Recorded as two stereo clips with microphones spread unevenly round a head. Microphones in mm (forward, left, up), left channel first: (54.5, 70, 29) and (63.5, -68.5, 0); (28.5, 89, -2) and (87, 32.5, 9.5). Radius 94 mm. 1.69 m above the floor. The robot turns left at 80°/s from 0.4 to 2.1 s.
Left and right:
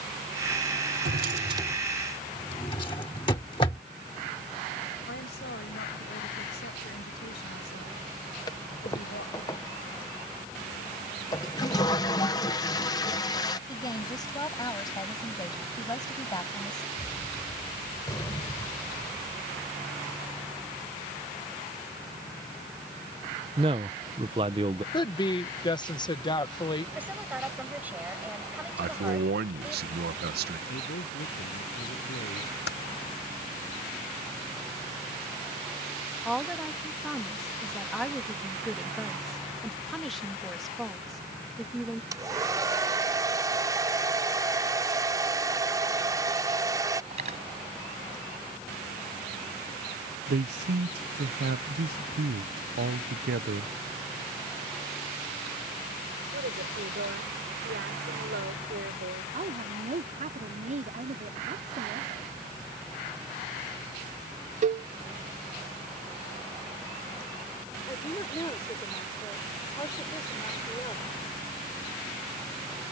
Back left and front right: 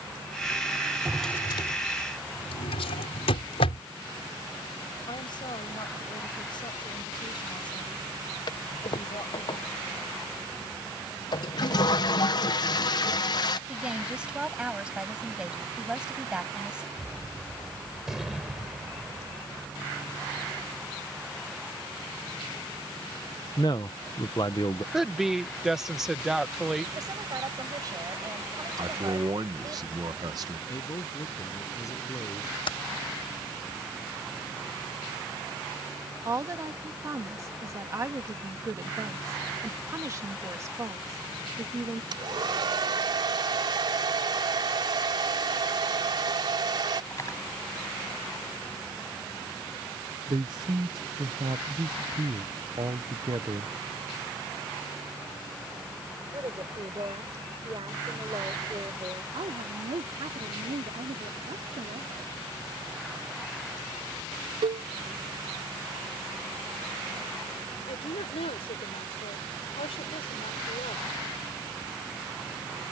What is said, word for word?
I am sorry not to be able to accept your invitation, my son. Have you brought her back? He gained just twelve hours by this engagement. He was to be back on the No, replied the old man. Could be, Destin said doubtfully. Priscilla got up from her chair and, coming to I the forewarn you, Signor Pastor. They both looked at it as it glowed. All that I can promise is that I will give him good advice and punish him for his faults, if you will. They seemed to have disappeared altogether. What is it, Theodora? She asked in a low, clear voice. I have no capital money to elevate my Samantha. I do not know, said the master. How should this amount to love?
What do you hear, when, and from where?
1.1 s a drawer: 120° right; by 3.8 s 155° left
5.1 s a woman speaking: 110° left
8.5 s a toilet flushing: 135° left
13.7 s a woman speaking: 35° left
16.9 s a gunshot: 35° left
23.6 s a man speaking: 155° right
24.9 s a woman speaking: 40° left
26.9 s a woman speaking: 5° right
28.8 s a man speaking: 90° right
30.7 s a man speaking: 85° left
32.7 s typing on a keyboard: 120° left
36.2 s a woman speaking: 5° left
42.1 s a hair dryer: 20° right
47.1 s cutlery clinking: 150° right
50.3 s a man speaking: 90° right
56.3 s a woman speaking: 105° right
59.3 s a woman speaking: 50° right
64.6 s a cowbell: 45° right
67.9 s a woman speaking: 160° left